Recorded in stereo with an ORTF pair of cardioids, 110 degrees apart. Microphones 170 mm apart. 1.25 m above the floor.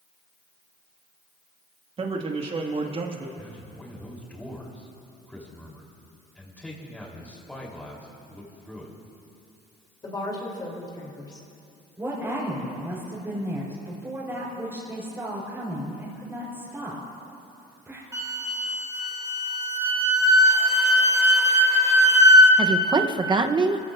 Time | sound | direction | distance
2.0 | a man speaking | 35° right | 2 m
3.4 | a man speaking | 10° left | 3.5 m
10.0 | a woman speaking | 25° left | 3.5 m
12.0 | a woman speaking | 15° right | 4 m
18.1 | a flute | 20° right | 3 m
22.6 | a woman speaking | 25° right | 0.9 m